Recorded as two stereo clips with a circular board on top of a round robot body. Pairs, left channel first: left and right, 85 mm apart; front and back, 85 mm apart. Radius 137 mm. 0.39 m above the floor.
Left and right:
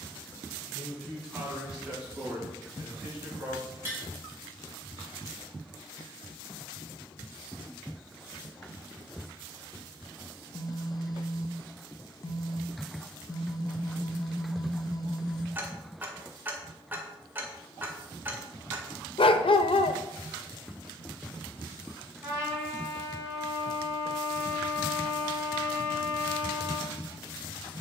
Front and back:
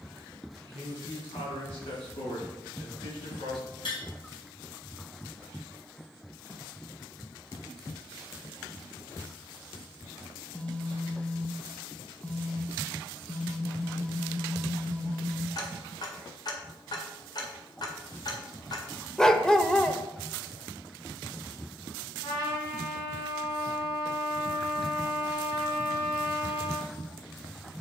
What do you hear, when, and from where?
0.6 s a man speaking: 5° right, 5 m; by 3.8 s 20° right, 5.5 m
3.9 s tapping: 25° right, 4 m
10.4 s a phone buzzing: 75° left, 0.9 m
15.6 s ticking: 25° right, 2 m
19.2 s a dog barking: 80° left, 0.7 m
22.2 s a trumpet: 20° right, 5 m